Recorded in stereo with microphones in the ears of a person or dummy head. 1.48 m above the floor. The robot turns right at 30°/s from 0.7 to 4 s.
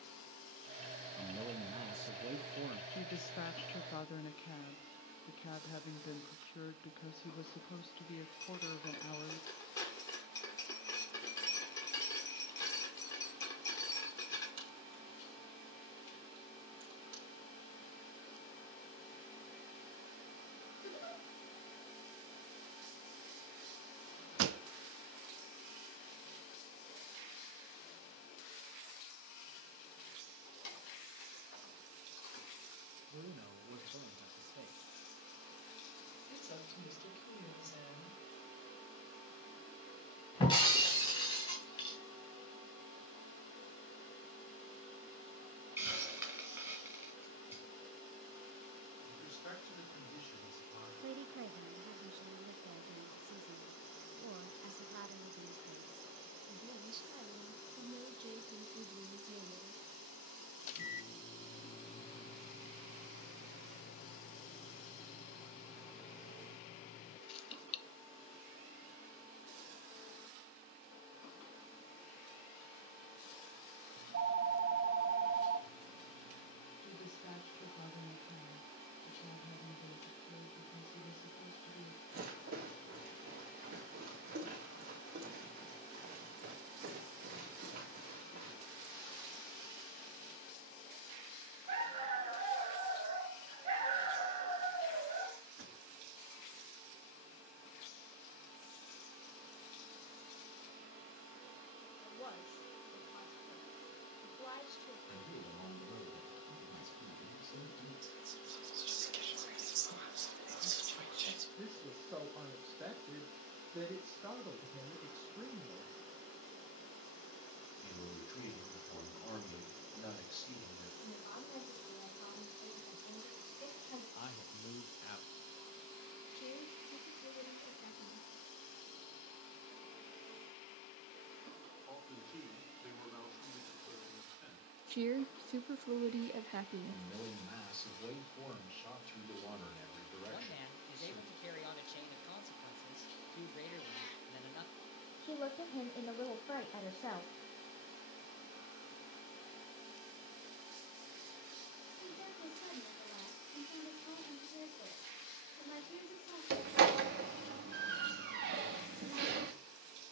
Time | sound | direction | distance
1.2 | a man speaking | 165° right | 1.0 m
2.9 | a woman speaking | 110° left | 0.6 m
8.4 | cutlery clinking | 20° left (ahead or behind) | 2.5 m
14.6 | a crack | 50° right (ahead or behind) | 3.5 m
20.8 | a giggle | 55° left (ahead or behind) | 4 m
24.4 | a pop | 80° right | 0.6 m
30.4 | keys jangling | 75° left (ahead or behind) | 4.5 m
33.1 | a man speaking | 70° right (ahead or behind) | 1.2 m
36.3 | a woman speaking | 55° left (ahead or behind) | 5.5 m
40.4 | breaking glass | 30° left (ahead or behind) | 3 m
45.8 | a hiss | 10° right (ahead or behind) | 3 m
49.1 | a man speaking | 75° left (ahead or behind) | 3.5 m
51.0 | a woman speaking | 90° right | 0.7 m
56.5 | a woman speaking | 30° right (ahead or behind) | 1.4 m
60.6 | a microwave | 45° left (ahead or behind) | 0.6 m
67.3 | keys jangling | 35° left (ahead or behind) | 0.6 m
74.0 | a phone ringing | 65° right (ahead or behind) | 1.3 m
76.8 | a woman speaking | 50° left (ahead or behind) | 3.5 m
82.1 | a rattle | 55° right (ahead or behind) | 3.5 m
88.7 | frying | 25° left (ahead or behind) | 3 m
91.7 | a dog barking | 45° right (ahead or behind) | 4 m
95.6 | a pop | 90° right | 2.5 m
102.0 | a woman speaking | 20° left (ahead or behind) | 1.5 m
105.1 | a man speaking | 55° left (ahead or behind) | 4 m
108.0 | whispering | 75° right (ahead or behind) | 1.8 m
111.6 | a woman speaking | 10° right (ahead or behind) | 1.6 m
117.8 | a man speaking | 25° left (ahead or behind) | 5 m
121.0 | a woman speaking | 50° left (ahead or behind) | 5 m
124.2 | a man speaking | 50° left (ahead or behind) | 0.6 m
126.3 | a woman speaking | 60° left (ahead or behind) | 1.3 m
131.9 | a man speaking | centre (ahead or behind) | 3.5 m
134.9 | a woman speaking | 60° right (ahead or behind) | 0.5 m
136.9 | a man speaking | 5° left (ahead or behind) | 3.5 m
140.3 | a man speaking | 65° left (ahead or behind) | 0.8 m
143.6 | a cat meowing | 45° left (ahead or behind) | 3 m
145.2 | a woman speaking | 20° left (ahead or behind) | 0.9 m
152.0 | a woman speaking | 40° left (ahead or behind) | 4.5 m
156.5 | a door slam | 65° right (ahead or behind) | 1.5 m